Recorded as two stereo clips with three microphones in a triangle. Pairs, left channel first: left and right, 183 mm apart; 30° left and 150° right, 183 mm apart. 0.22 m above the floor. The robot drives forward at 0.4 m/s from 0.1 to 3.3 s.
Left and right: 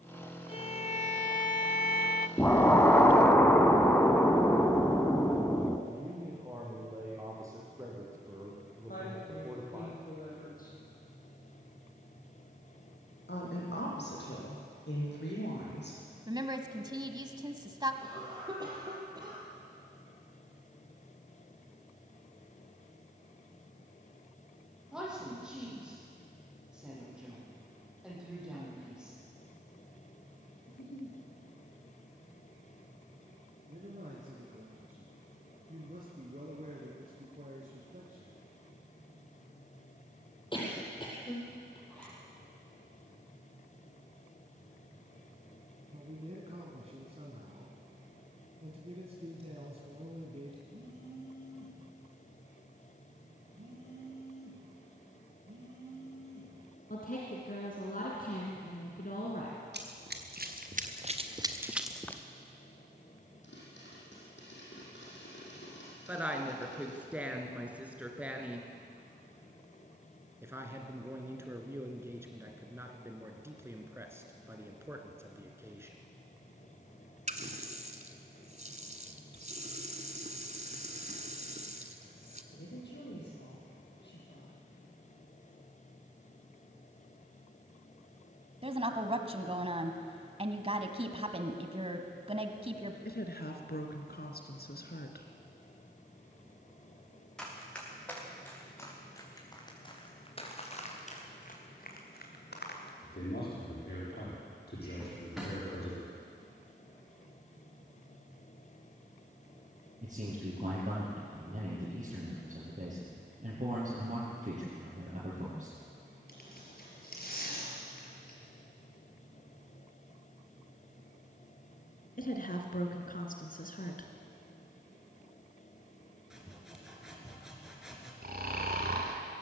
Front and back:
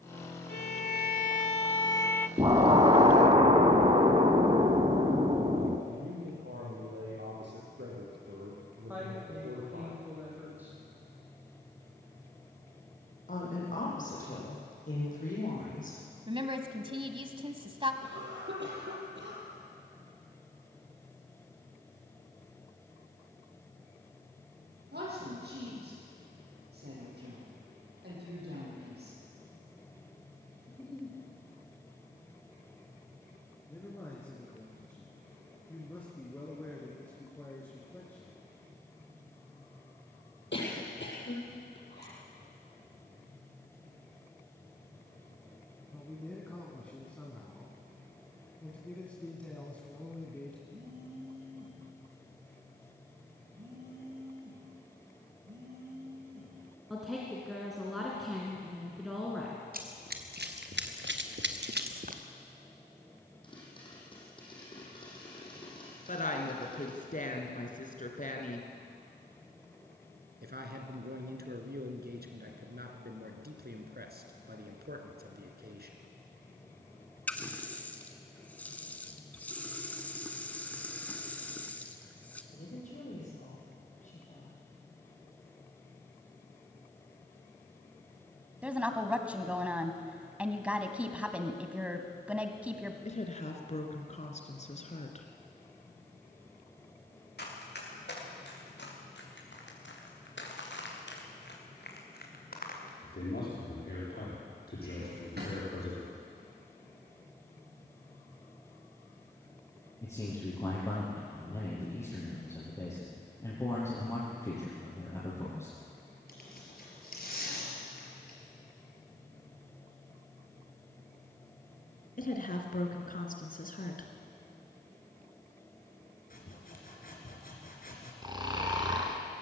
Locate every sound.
0.5 s a violin: 40° left, 0.8 m; by 2.3 s 110° left, 0.6 m
2.4 s an explosion: 160° left, 1.4 m; by 5.8 s 165° left, 1.6 m
5.9 s a man speaking: 165° right, 5.5 m
8.9 s a woman speaking: 130° left, 8.5 m
13.3 s a woman speaking: 75° left, 7 m
16.3 s a woman speaking: 130° right, 1.3 m
18.0 s a cough: 155° right, 6 m
24.9 s a woman speaking: 175° right, 10 m
30.7 s a giggle: 105° left, 5.5 m
33.7 s a man speaking: 50° right, 3 m
40.5 s a cough: 30° left, 8 m
41.9 s a zipper: 5° left, 7.5 m
45.9 s a man speaking: 50° right, 2.5 m
50.7 s a phone buzzing: 115° right, 7.5 m
56.9 s a woman speaking: 120° left, 3 m
59.7 s running footsteps: 110° right, 3.5 m; by 62.2 s 165° left, 2 m
63.4 s a pop: 95° left, 6 m
66.1 s a woman speaking: 10° right, 3 m
70.4 s a man speaking: 165° right, 3 m
77.3 s a running tap: 50° right, 1.4 m
82.5 s a woman speaking: 75° left, 7.5 m
88.6 s a woman speaking: 75° right, 1.7 m
93.0 s a woman speaking: 75° left, 2.5 m
97.4 s running footsteps: 5° left, 7 m; by 102.9 s 70° left, 4.5 m
103.0 s a man speaking: 60° left, 8.5 m
105.0 s a drawer: straight behind, 9.5 m
110.0 s a man speaking: 45° right, 5.5 m
116.3 s tearing paper: 60° left, 4.5 m
122.2 s a woman speaking: 60° left, 2.5 m
126.3 s sawing: 5° right, 3.5 m
128.2 s snoring: 90° right, 2.5 m